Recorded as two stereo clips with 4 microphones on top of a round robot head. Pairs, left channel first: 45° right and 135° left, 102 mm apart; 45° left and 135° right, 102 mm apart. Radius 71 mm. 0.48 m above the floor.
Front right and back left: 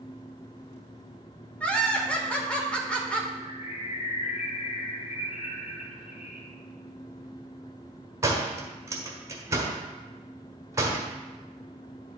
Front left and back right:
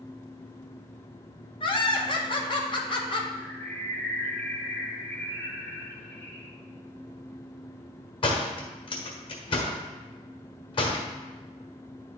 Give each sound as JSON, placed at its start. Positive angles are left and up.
{"t": 1.6, "sound": "laughter", "azimuth_deg": 30, "distance_m": 2.0}
{"t": 3.4, "sound": "a bird", "azimuth_deg": -35, "distance_m": 1.8}
{"t": 8.2, "sound": "a door slam", "azimuth_deg": 75, "distance_m": 1.6}